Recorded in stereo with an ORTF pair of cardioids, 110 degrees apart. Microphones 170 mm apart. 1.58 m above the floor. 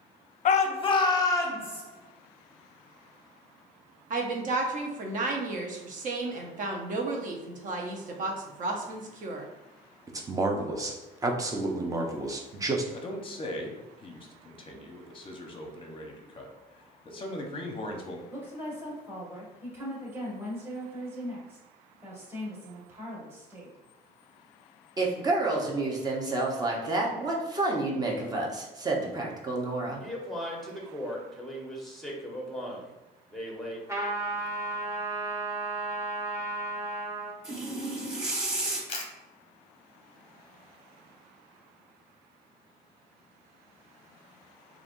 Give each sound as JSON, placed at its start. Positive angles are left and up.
{"t": 0.5, "sound": "a shout", "azimuth_deg": 50, "distance_m": 0.5}
{"t": 4.1, "sound": "a woman speaking", "azimuth_deg": -50, "distance_m": 0.8}
{"t": 10.1, "sound": "a man speaking", "azimuth_deg": -20, "distance_m": 0.6}
{"t": 12.9, "sound": "a man speaking", "azimuth_deg": 30, "distance_m": 0.7}
{"t": 18.3, "sound": "a woman speaking", "azimuth_deg": -15, "distance_m": 1.5}
{"t": 25.0, "sound": "a woman speaking", "azimuth_deg": -25, "distance_m": 0.8}
{"t": 30.0, "sound": "a man speaking", "azimuth_deg": 0, "distance_m": 0.9}
{"t": 33.9, "sound": "a trumpet", "azimuth_deg": -15, "distance_m": 0.7}
{"t": 37.4, "sound": "a running tap", "azimuth_deg": -40, "distance_m": 1.9}
{"t": 38.9, "sound": "a camera shutter", "azimuth_deg": 35, "distance_m": 0.7}